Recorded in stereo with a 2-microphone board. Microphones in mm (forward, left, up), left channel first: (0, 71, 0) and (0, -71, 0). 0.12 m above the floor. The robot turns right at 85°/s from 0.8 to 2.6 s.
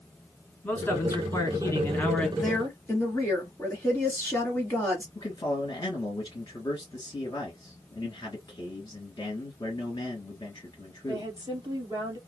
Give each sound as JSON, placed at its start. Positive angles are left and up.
{"t": 0.6, "sound": "a man speaking", "side_deg": 15, "distance_m": 1.3}
{"t": 2.4, "sound": "a woman speaking", "side_deg": 10, "distance_m": 1.8}
{"t": 5.2, "sound": "a man speaking", "side_deg": 30, "distance_m": 1.5}
{"t": 11.1, "sound": "a woman speaking", "side_deg": -30, "distance_m": 2.0}